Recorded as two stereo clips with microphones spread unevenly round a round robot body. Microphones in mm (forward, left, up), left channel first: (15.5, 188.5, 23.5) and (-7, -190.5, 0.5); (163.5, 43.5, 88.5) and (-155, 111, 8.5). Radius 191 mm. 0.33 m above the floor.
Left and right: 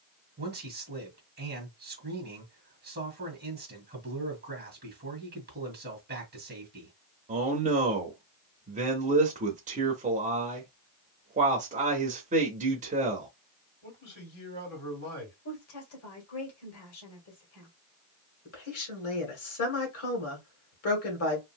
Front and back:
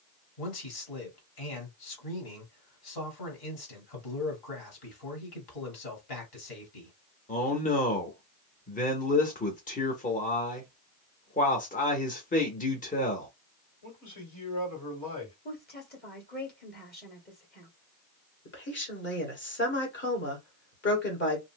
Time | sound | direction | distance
0.4 | a man speaking | 30° right | 2 m
7.3 | a man speaking | 80° right | 0.9 m
13.8 | a man speaking | 25° left | 2.5 m
15.4 | a woman speaking | 55° left | 1.8 m
18.4 | a woman speaking | 45° left | 2.0 m